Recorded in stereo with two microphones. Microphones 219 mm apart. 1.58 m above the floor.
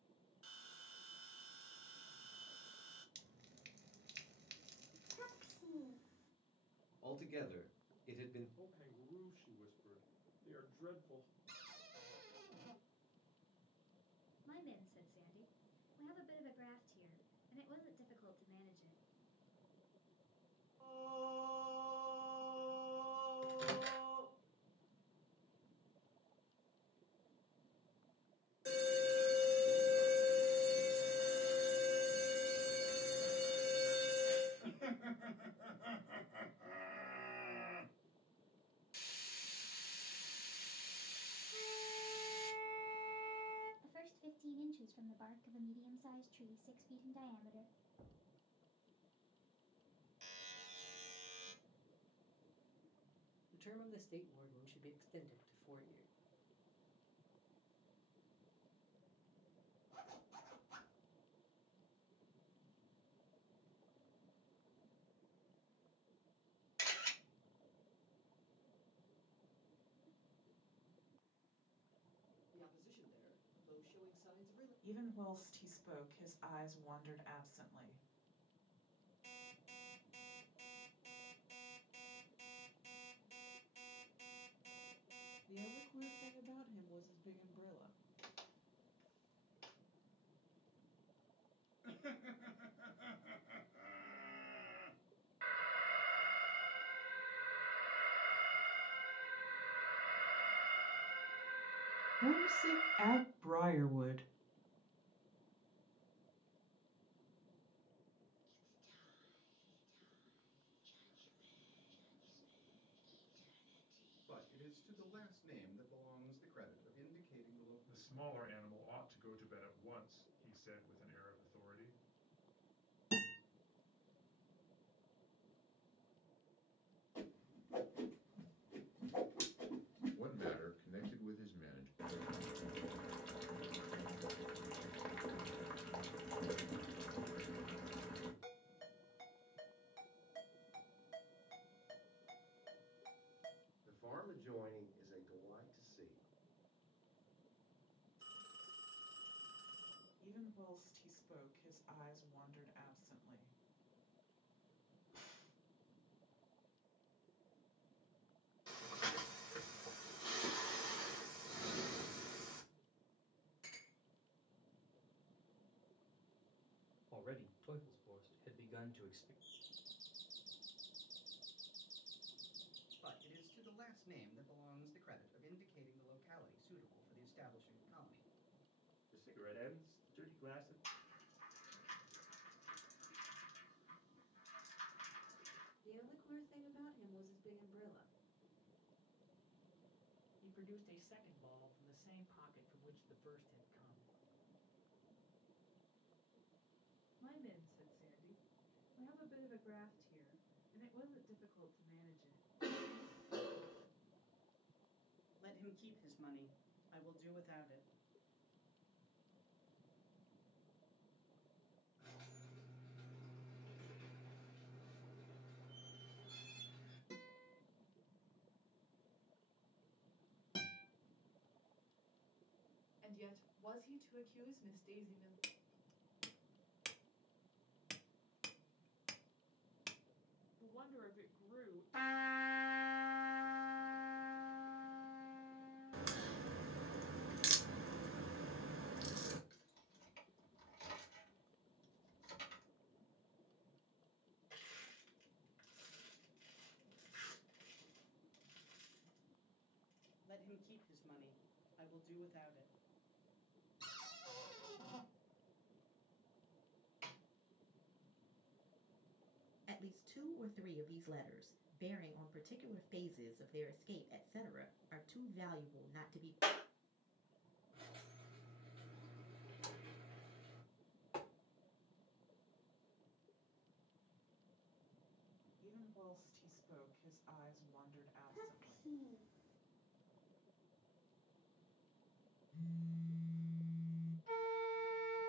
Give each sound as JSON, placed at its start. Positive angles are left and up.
{"t": 0.4, "sound": "a bell", "side_deg": -80, "distance_m": 0.7}
{"t": 3.1, "sound": "dripping", "side_deg": -50, "distance_m": 0.5}
{"t": 5.0, "sound": "a child speaking", "side_deg": 10, "distance_m": 1.0}
{"t": 7.0, "sound": "a man speaking", "side_deg": 45, "distance_m": 0.9}
{"t": 8.6, "sound": "a man speaking", "side_deg": 20, "distance_m": 1.9}
{"t": 11.5, "sound": "a cupboard door", "side_deg": -50, "distance_m": 0.8}
{"t": 14.5, "sound": "a woman speaking", "side_deg": 65, "distance_m": 0.7}
{"t": 20.8, "sound": "singing", "side_deg": -10, "distance_m": 0.6}
{"t": 23.4, "sound": "a microwave", "side_deg": -60, "distance_m": 0.5}
{"t": 28.6, "sound": "an alarm", "side_deg": 55, "distance_m": 1.4}
{"t": 34.6, "sound": "laughter", "side_deg": 40, "distance_m": 1.8}
{"t": 38.9, "sound": "frying", "side_deg": 45, "distance_m": 0.5}
{"t": 41.5, "sound": "a flute", "side_deg": 20, "distance_m": 0.6}
{"t": 43.8, "sound": "a woman speaking", "side_deg": -15, "distance_m": 0.8}
{"t": 48.0, "sound": "a thud", "side_deg": -15, "distance_m": 1.3}
{"t": 50.2, "sound": "a buzzer", "side_deg": -35, "distance_m": 0.7}
{"t": 53.5, "sound": "a man speaking", "side_deg": 25, "distance_m": 0.8}
{"t": 59.9, "sound": "a zipper", "side_deg": 50, "distance_m": 1.3}
{"t": 66.8, "sound": "a camera shutter", "side_deg": 15, "distance_m": 1.1}
{"t": 72.5, "sound": "a man speaking", "side_deg": 30, "distance_m": 1.8}
{"t": 74.8, "sound": "a woman speaking", "side_deg": 65, "distance_m": 1.3}
{"t": 79.2, "sound": "an alarm clock", "side_deg": 30, "distance_m": 1.2}
{"t": 85.5, "sound": "a woman speaking", "side_deg": 25, "distance_m": 0.5}
{"t": 88.2, "sound": "a crack", "side_deg": 45, "distance_m": 1.6}
{"t": 91.8, "sound": "laughter", "side_deg": 60, "distance_m": 1.1}
{"t": 95.4, "sound": "an alarm", "side_deg": -35, "distance_m": 0.9}
{"t": 102.2, "sound": "a woman speaking", "side_deg": -5, "distance_m": 0.9}
{"t": 108.5, "sound": "whispering", "side_deg": 85, "distance_m": 1.4}
{"t": 114.3, "sound": "a man speaking", "side_deg": 75, "distance_m": 1.3}
{"t": 117.9, "sound": "a man speaking", "side_deg": 75, "distance_m": 1.5}
{"t": 123.1, "sound": "a guitar", "side_deg": 30, "distance_m": 2.0}
{"t": 127.2, "sound": "a whoosh", "side_deg": 10, "distance_m": 1.1}
{"t": 130.2, "sound": "a man speaking", "side_deg": 70, "distance_m": 1.0}
{"t": 132.0, "sound": "boiling", "side_deg": 5, "distance_m": 1.0}
{"t": 138.4, "sound": "a ringtone", "side_deg": 15, "distance_m": 1.6}
{"t": 143.8, "sound": "a man speaking", "side_deg": 60, "distance_m": 2.0}
{"t": 148.2, "sound": "a phone ringing", "side_deg": 65, "distance_m": 1.9}
{"t": 150.2, "sound": "a woman speaking", "side_deg": 40, "distance_m": 1.5}
{"t": 155.1, "sound": "a crack", "side_deg": 60, "distance_m": 2.0}
{"t": 158.7, "sound": "breathing", "side_deg": 20, "distance_m": 1.4}
{"t": 163.6, "sound": "a clink", "side_deg": 20, "distance_m": 1.8}
{"t": 167.1, "sound": "a man speaking", "side_deg": 20, "distance_m": 1.0}
{"t": 169.4, "sound": "a doorbell", "side_deg": -15, "distance_m": 0.8}
{"t": 173.0, "sound": "a man speaking", "side_deg": 30, "distance_m": 2.0}
{"t": 179.1, "sound": "a man speaking", "side_deg": 60, "distance_m": 1.4}
{"t": 180.8, "sound": "a rattle", "side_deg": 30, "distance_m": 0.8}
{"t": 185.8, "sound": "a woman speaking", "side_deg": 25, "distance_m": 2.0}
{"t": 190.4, "sound": "a man speaking", "side_deg": 80, "distance_m": 1.0}
{"t": 197.2, "sound": "a woman speaking", "side_deg": 60, "distance_m": 0.8}
{"t": 202.6, "sound": "a cough", "side_deg": 20, "distance_m": 1.4}
{"t": 205.4, "sound": "a man speaking", "side_deg": 60, "distance_m": 0.9}
{"t": 212.0, "sound": "a squeak", "side_deg": 20, "distance_m": 1.7}
{"t": 217.1, "sound": "a guitar", "side_deg": 30, "distance_m": 1.6}
{"t": 220.6, "sound": "a guitar", "side_deg": 20, "distance_m": 1.1}
{"t": 223.0, "sound": "a woman speaking", "side_deg": 40, "distance_m": 1.5}
{"t": 225.4, "sound": "hammering", "side_deg": 0, "distance_m": 0.5}
{"t": 230.6, "sound": "a woman speaking", "side_deg": 60, "distance_m": 1.1}
{"t": 231.9, "sound": "a trumpet", "side_deg": 50, "distance_m": 1.7}
{"t": 235.9, "sound": "a crack", "side_deg": -75, "distance_m": 0.5}
{"t": 239.5, "sound": "keys jangling", "side_deg": 45, "distance_m": 1.4}
{"t": 244.5, "sound": "crushing", "side_deg": 35, "distance_m": 1.6}
{"t": 250.2, "sound": "a man speaking", "side_deg": 45, "distance_m": 0.8}
{"t": 253.8, "sound": "a cupboard door", "side_deg": 20, "distance_m": 0.9}
{"t": 257.0, "sound": "a snare drum", "side_deg": 30, "distance_m": 1.5}
{"t": 259.7, "sound": "a woman speaking", "side_deg": -55, "distance_m": 0.9}
{"t": 266.4, "sound": "a clap", "side_deg": 50, "distance_m": 1.4}
{"t": 267.7, "sound": "a squeak", "side_deg": -25, "distance_m": 0.7}
{"t": 269.6, "sound": "a splash", "side_deg": 55, "distance_m": 1.8}
{"t": 271.1, "sound": "tapping", "side_deg": 25, "distance_m": 1.6}
{"t": 275.6, "sound": "a woman speaking", "side_deg": 60, "distance_m": 1.4}
{"t": 278.3, "sound": "a child speaking", "side_deg": 10, "distance_m": 0.5}
{"t": 282.5, "sound": "a phone buzzing", "side_deg": 65, "distance_m": 0.7}
{"t": 284.3, "sound": "a flute", "side_deg": -20, "distance_m": 1.5}